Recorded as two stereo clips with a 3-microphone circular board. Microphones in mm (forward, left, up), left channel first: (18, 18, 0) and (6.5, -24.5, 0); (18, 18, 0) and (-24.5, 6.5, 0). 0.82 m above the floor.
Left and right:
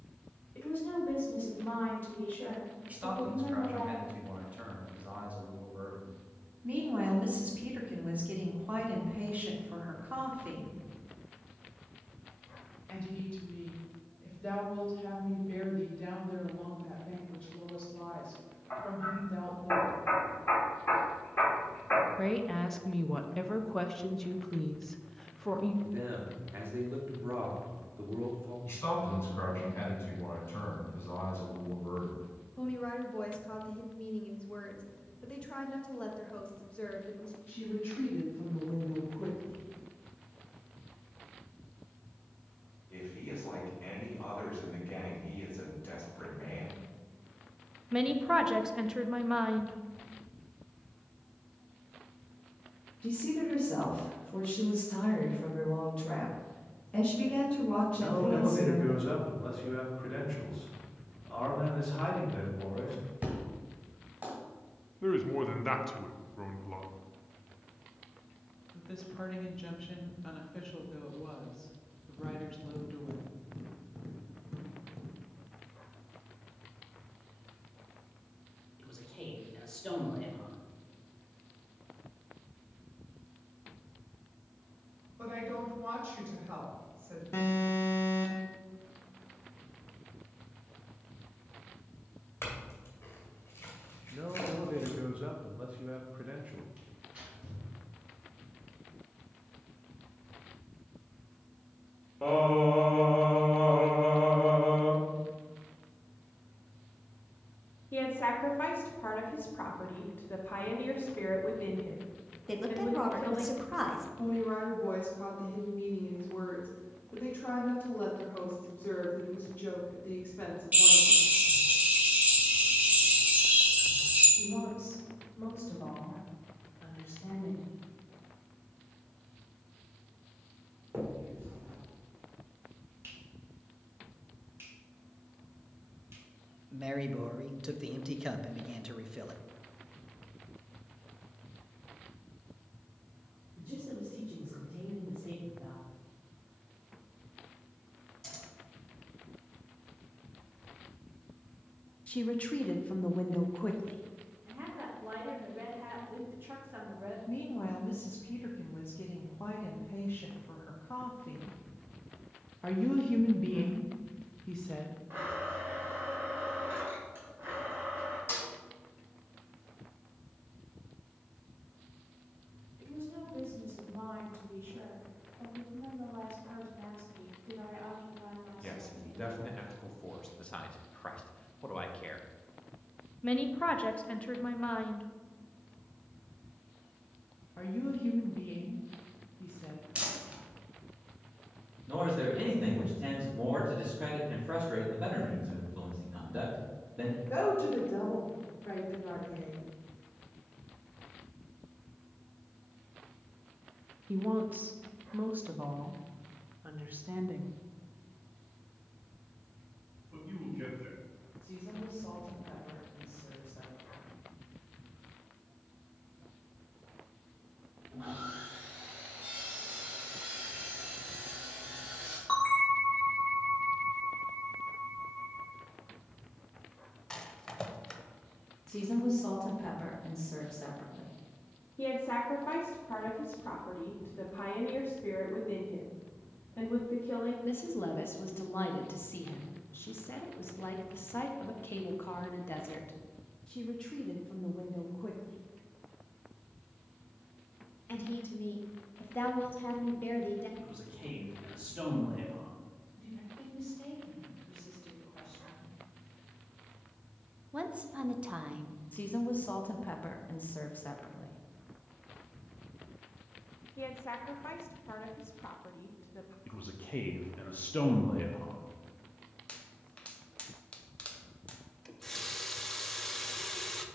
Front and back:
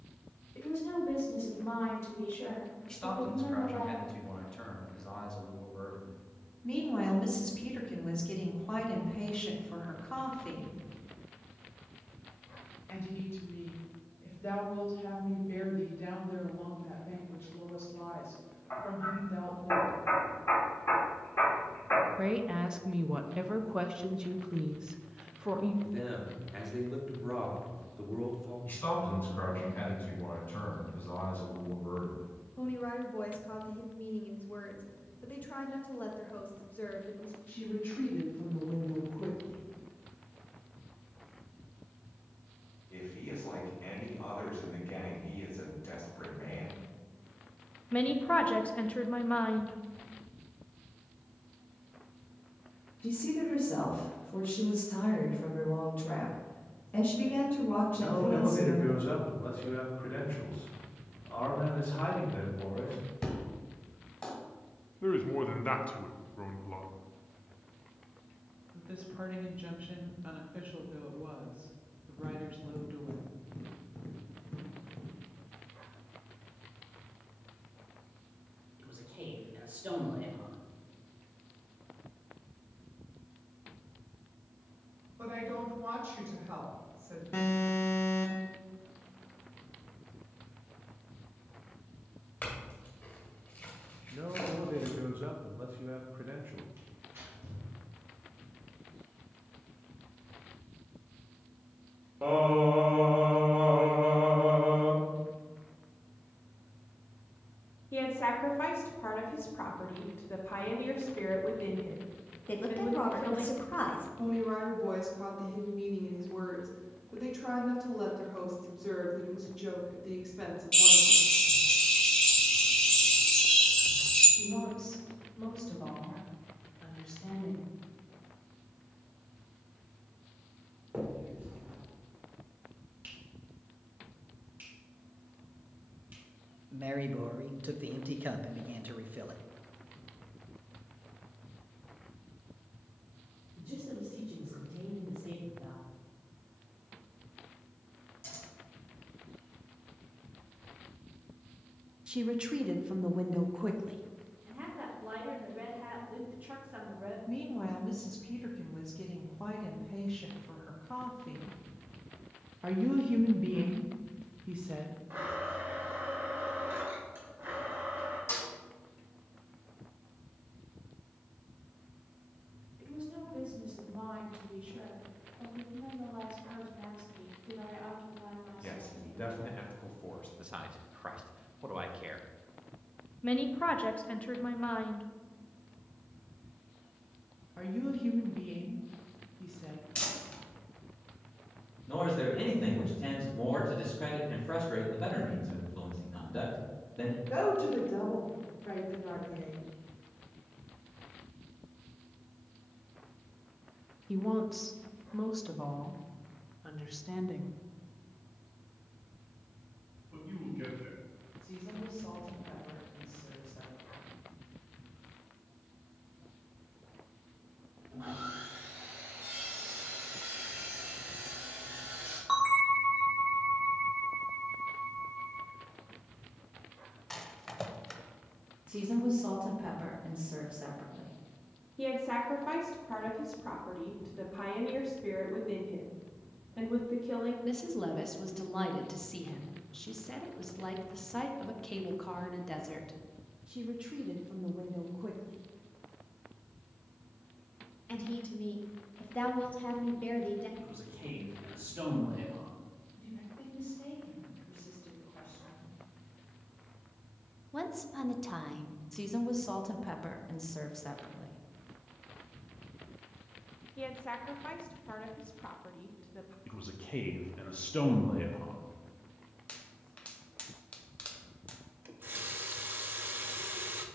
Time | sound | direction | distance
0.6 | a woman speaking | 25° left | 2.5 m
2.9 | a man speaking | 55° right | 1.5 m
6.6 | a woman speaking | 55° right | 1.5 m
12.9 | a woman speaking | 10° left | 2.5 m
18.7 | hammering | 30° left | 2.5 m
22.2 | a woman speaking | 155° left | 0.5 m
25.8 | a man speaking | 80° right | 1.5 m
28.6 | a man speaking | 50° left | 3 m
32.6 | a woman speaking | 20° left | 0.9 m
37.5 | a woman speaking | 50° left | 3 m
42.9 | a man speaking | 25° left | 3 m
47.9 | a woman speaking | 35° right | 0.6 m
53.0 | a woman speaking | 20° left | 1.2 m
57.9 | a man speaking | 10° right | 2.5 m
63.2 | an explosion | 55° right | 1.8 m
65.0 | a man speaking | 5° right | 0.6 m
68.7 | a woman speaking | 150° left | 1.3 m
72.2 | tapping | 15° right | 1.0 m
78.8 | a man speaking | 155° left | 1.6 m
85.2 | a woman speaking | 140° right | 3 m
87.3 | an alarm | 50° left | 1.0 m
92.4 | a clink | 60° left | 1.9 m
94.1 | a man speaking | 155° right | 0.6 m
96.8 | tearing paper | 165° right | 2.5 m
102.2 | singing | 150° left | 1.6 m
107.9 | a woman speaking | 35° left | 1.3 m
112.5 | a woman speaking | 20° right | 0.9 m
114.2 | a woman speaking | 115° left | 1.2 m
120.7 | a drill | 55° right | 1.3 m
124.4 | a woman speaking | 80° left | 1.6 m
130.9 | a finger snap | 125° right | 1.8 m
136.7 | a man speaking | 170° right | 0.6 m
143.6 | a woman speaking | 150° right | 1.9 m
148.2 | scissors | straight ahead | 1.9 m
152.1 | a woman speaking | 130° left | 0.6 m
154.5 | a woman speaking | 125° right | 1.8 m
157.3 | a woman speaking | 85° left | 0.7 m
162.6 | a woman speaking | 150° left | 0.6 m
165.1 | a blender | 140° right | 2 m
168.3 | a snare drum | 35° left | 3 m
172.8 | a woman speaking | 105° right | 2.5 m
178.6 | a man speaking | straight ahead | 1.1 m
180.4 | a man speaking | 135° left | 0.7 m
183.2 | a woman speaking | 40° left | 0.5 m
187.6 | a woman speaking | 95° left | 0.9 m
189.9 | crumpling | 45° right | 1.2 m
191.9 | a man speaking | 40° right | 1.5 m
197.3 | a woman speaking | 45° left | 2 m
204.1 | a woman speaking | 75° right | 0.7 m
210.1 | a man speaking | 140° right | 3 m
211.4 | a woman speaking | 35° left | 1.4 m
217.9 | sawing | 160° right | 2 m
222.3 | a bell | 125° left | 1.2 m
227.1 | a rattle | 75° left | 0.6 m
228.7 | a woman speaking | 155° left | 1.1 m
231.8 | a woman speaking | 105° left | 1.1 m
237.4 | a woman speaking | 95° left | 0.9 m
243.5 | a woman speaking | 145° left | 0.7 m
247.9 | a woman speaking | 60° left | 1.0 m
250.6 | a man speaking | 165° right | 1.9 m
253.0 | a woman speaking | 5° left | 3 m
257.5 | a woman speaking | 70° right | 0.5 m
258.9 | a woman speaking | 95° left | 0.6 m
263.8 | a woman speaking | 75° left | 0.7 m
266.5 | a man speaking | 55° left | 0.5 m
269.5 | a pop | 40° left | 0.8 m
271.9 | a running tap | 155° left | 0.6 m